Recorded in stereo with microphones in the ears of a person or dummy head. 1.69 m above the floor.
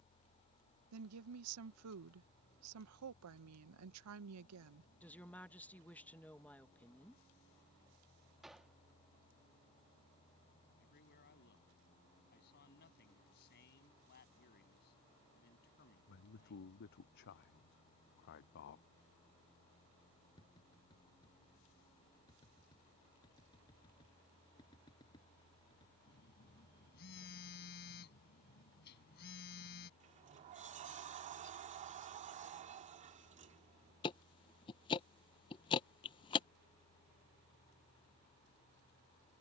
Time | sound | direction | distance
0.9 | a woman speaking | 80° right | ?
5.0 | a woman speaking | 5° left (ahead or behind) | ?
8.4 | a gunshot | 5° left (ahead or behind) | ?
10.8 | a man speaking | 50° left (ahead or behind) | ?
16.1 | a man speaking | 60° left (ahead or behind) | ?
20.4 | tapping | 20° left (ahead or behind) | ?
26.1 | a phone buzzing | 50° left (ahead or behind) | ?
30.0 | a sliding door | 30° right (ahead or behind) | ?
34.0 | ticking | 25° left (ahead or behind) | ?